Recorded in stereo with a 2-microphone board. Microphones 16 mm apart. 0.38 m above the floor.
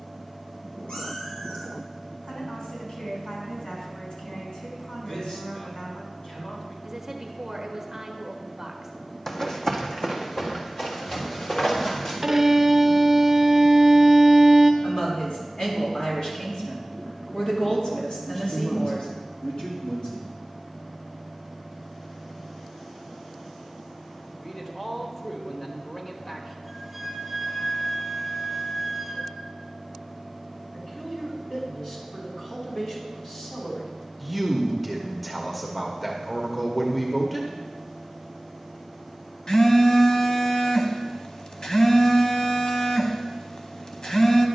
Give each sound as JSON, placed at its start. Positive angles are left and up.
{"t": 0.9, "sound": "a cat meowing", "side_deg": 75, "distance_m": 3.0}
{"t": 2.2, "sound": "a woman speaking", "side_deg": 60, "distance_m": 4.0}
{"t": 5.0, "sound": "a man speaking", "side_deg": 65, "distance_m": 3.0}
{"t": 6.8, "sound": "a woman speaking", "side_deg": -25, "distance_m": 0.9}
{"t": 9.3, "sound": "running footsteps", "side_deg": 25, "distance_m": 0.8}
{"t": 12.2, "sound": "a violin", "side_deg": -20, "distance_m": 0.5}
{"t": 14.8, "sound": "a woman speaking", "side_deg": 65, "distance_m": 3.5}
{"t": 18.2, "sound": "a man speaking", "side_deg": 65, "distance_m": 4.0}
{"t": 24.4, "sound": "a man speaking", "side_deg": 20, "distance_m": 1.1}
{"t": 26.6, "sound": "a flute", "side_deg": -5, "distance_m": 2.0}
{"t": 30.7, "sound": "a man speaking", "side_deg": 45, "distance_m": 3.0}
{"t": 34.2, "sound": "a man speaking", "side_deg": 5, "distance_m": 0.8}
{"t": 39.5, "sound": "a phone buzzing", "side_deg": 40, "distance_m": 0.7}